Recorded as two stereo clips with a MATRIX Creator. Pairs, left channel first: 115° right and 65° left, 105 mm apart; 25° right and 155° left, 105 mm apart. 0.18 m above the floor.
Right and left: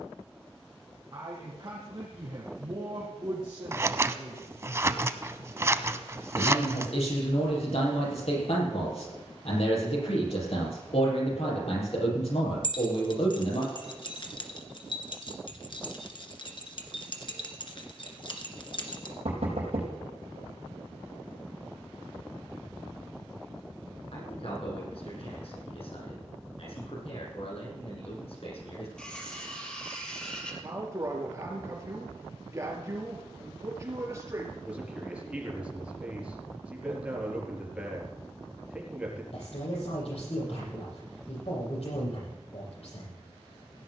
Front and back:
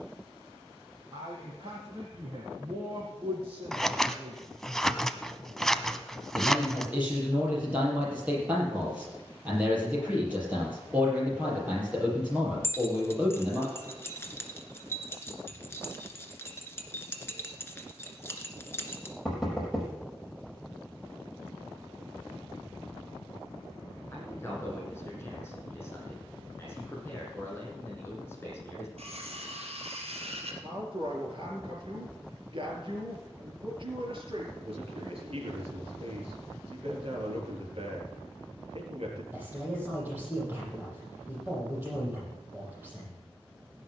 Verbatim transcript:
I am confident you have more good sympathizers. The Union has issued an order to dynamite the state bank vaults, and there is a decree just out ordering the private banks to open tomorrow, or we will open them up. After Galbo and Mister Jackson, he decided, as he prepared for a landing in the open space near his... Or I will handcuff you, gag you, and put you in a strait. There was a curious eagerness in his face as he bent down and opened his bag, taking a... Let's lay aside your steel cabinet before we join them, Walter said.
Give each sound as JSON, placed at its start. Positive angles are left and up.
{"t": 1.1, "sound": "a man speaking", "azimuth_deg": 110, "distance_m": 3.5}
{"t": 3.7, "sound": "scissors", "azimuth_deg": 55, "distance_m": 0.6}
{"t": 6.3, "sound": "a man speaking", "azimuth_deg": -125, "distance_m": 6.5}
{"t": 12.6, "sound": "keys jangling", "azimuth_deg": -85, "distance_m": 1.9}
{"t": 19.2, "sound": "knocking", "azimuth_deg": 70, "distance_m": 4.0}
{"t": 24.1, "sound": "a man speaking", "azimuth_deg": -90, "distance_m": 6.5}
{"t": 29.0, "sound": "cutlery clinking", "azimuth_deg": 165, "distance_m": 3.0}
{"t": 30.6, "sound": "a woman speaking", "azimuth_deg": 125, "distance_m": 4.5}
{"t": 34.6, "sound": "a man speaking", "azimuth_deg": 145, "distance_m": 4.0}
{"t": 39.3, "sound": "a man speaking", "azimuth_deg": -130, "distance_m": 8.5}